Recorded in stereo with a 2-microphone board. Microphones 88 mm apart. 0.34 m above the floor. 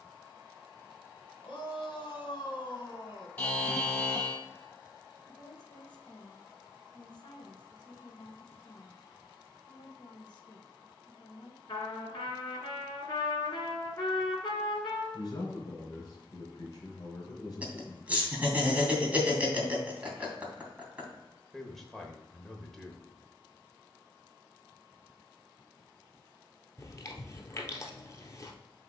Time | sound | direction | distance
1.4 | a shout | 65° left (ahead or behind) | 3 m
3.4 | a buzzer | 25° left (ahead or behind) | 1.6 m
5.3 | a woman speaking | 55° left (ahead or behind) | 1.7 m
11.7 | a trumpet | 65° left (ahead or behind) | 2 m
15.1 | a man speaking | 50° left (ahead or behind) | 2.0 m
17.6 | laughter | 15° right (ahead or behind) | 2.5 m
21.5 | a man speaking | 5° left (ahead or behind) | 1.2 m
26.8 | chewing | 35° left (ahead or behind) | 1.2 m